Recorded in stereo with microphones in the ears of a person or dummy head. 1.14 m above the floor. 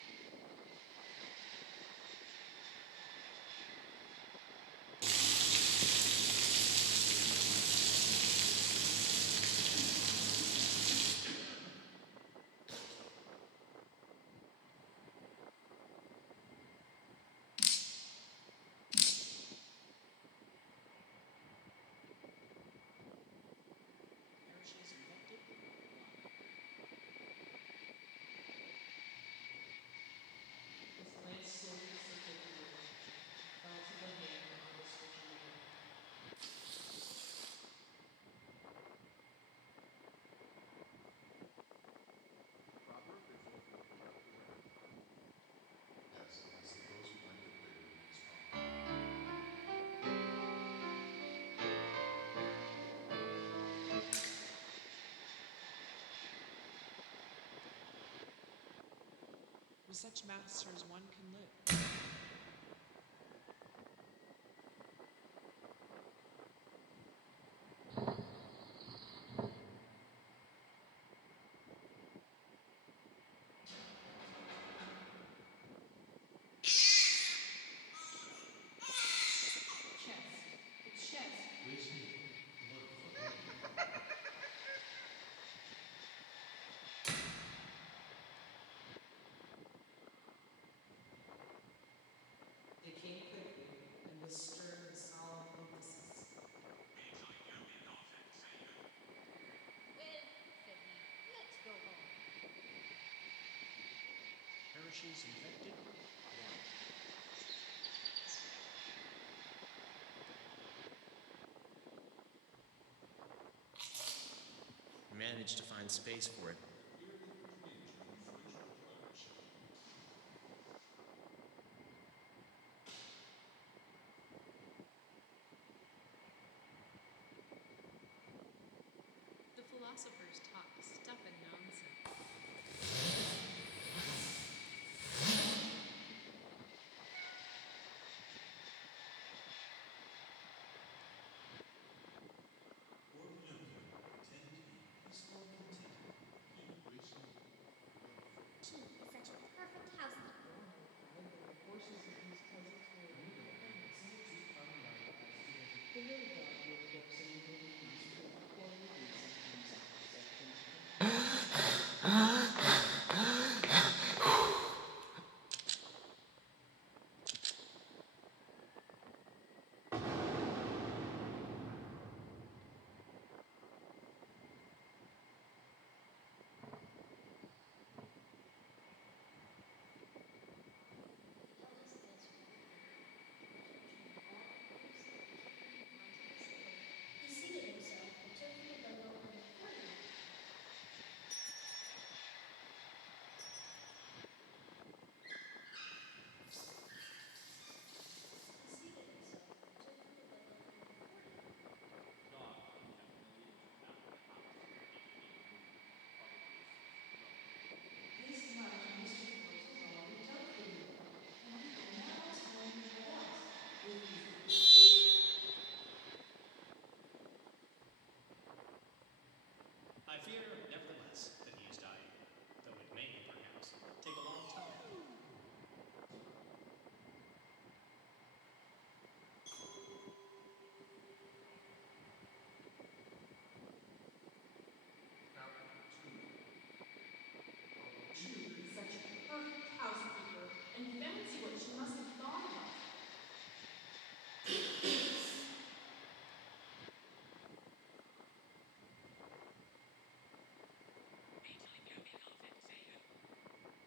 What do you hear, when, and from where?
5.0 s boiling: 30° right (ahead or behind), 1.0 m
11.2 s a cough: 5° right (ahead or behind), 4.5 m
12.7 s a thud: 5° left (ahead or behind), 3 m
17.6 s dripping: 55° left (ahead or behind), 0.6 m
24.5 s a man speaking: 20° right (ahead or behind), 1.7 m
31.0 s a woman speaking: 15° left (ahead or behind), 2 m
36.4 s tearing paper: 20° right (ahead or behind), 0.6 m
42.7 s a man speaking: 60° left (ahead or behind), 0.8 m
46.1 s a man speaking: 25° left (ahead or behind), 5 m
48.5 s a piano: 75° right (ahead or behind), 0.9 m
54.1 s a splash: 35° left (ahead or behind), 0.9 m
59.9 s a woman speaking: 35° right (ahead or behind), 0.7 m
61.7 s a door slam: 45° right (ahead or behind), 2.5 m
67.9 s a crack: 20° right (ahead or behind), 0.6 m
73.7 s knocking: 70° left (ahead or behind), 5.5 m
76.6 s a baby crying: 65° left (ahead or behind), 1.3 m
80.0 s a woman speaking: 45° left (ahead or behind), 3 m
81.6 s a man speaking: 35° left (ahead or behind), 6.5 m
83.2 s laughter: 15° right (ahead or behind), 0.7 m
87.0 s a door slam: centre (ahead or behind), 3 m
92.8 s a woman speaking: 80° left, 4 m
97.0 s whispering: 80° right, 0.8 m
99.9 s a woman speaking: centre (ahead or behind), 1.3 m
104.7 s a man speaking: centre (ahead or behind), 0.9 m
107.3 s a bird: 80° right, 3.5 m
113.8 s chewing: 10° right (ahead or behind), 1.7 m
115.1 s a man speaking: 55° right (ahead or behind), 0.8 m
116.7 s a man speaking: 35° left (ahead or behind), 4.5 m
119.7 s a splash: 55° left (ahead or behind), 4.5 m
122.9 s a gunshot: 40° left (ahead or behind), 2 m
129.6 s a woman speaking: 55° left (ahead or behind), 0.8 m
132.1 s a zipper: 55° left (ahead or behind), 1.2 m
137.1 s a flute: 80° right, 2.5 m
143.1 s a man speaking: 55° left (ahead or behind), 6 m
146.8 s a man speaking: 80° left, 3.5 m
148.6 s a woman speaking: 50° right (ahead or behind), 2 m
150.4 s a woman speaking: 35° left (ahead or behind), 1.2 m
153.1 s a man speaking: 25° left (ahead or behind), 2 m
155.9 s a woman speaking: 10° left (ahead or behind), 2.0 m
161.0 s breathing: 5° right (ahead or behind), 0.5 m
165.5 s a camera shutter: 35° right (ahead or behind), 0.5 m
169.9 s an explosion: 10° right (ahead or behind), 1.3 m
176.6 s a crack: 15° right (ahead or behind), 0.5 m
181.4 s a woman speaking: 75° left (ahead or behind), 5.5 m
187.2 s a woman speaking: 50° left (ahead or behind), 4 m
191.3 s a doorbell: 35° left (ahead or behind), 4 m
195.2 s a squeak: 25° left (ahead or behind), 4 m
198.6 s a woman speaking: 55° left (ahead or behind), 4.5 m
202.2 s a man speaking: 10° right (ahead or behind), 2.5 m
208.1 s a woman speaking: 75° left (ahead or behind), 6.5 m
214.5 s a car horn: 85° left, 5.5 m
220.1 s a man speaking: 80° right, 1.8 m
224.1 s crushing: 20° right (ahead or behind), 0.9 m
229.5 s a clink: 55° left (ahead or behind), 4 m
235.3 s a man speaking: 10° left (ahead or behind), 6.5 m
238.1 s a woman speaking: 15° left (ahead or behind), 5.5 m
244.4 s throat clearing: 35° right (ahead or behind), 1.4 m
251.4 s whispering: 40° left (ahead or behind), 0.6 m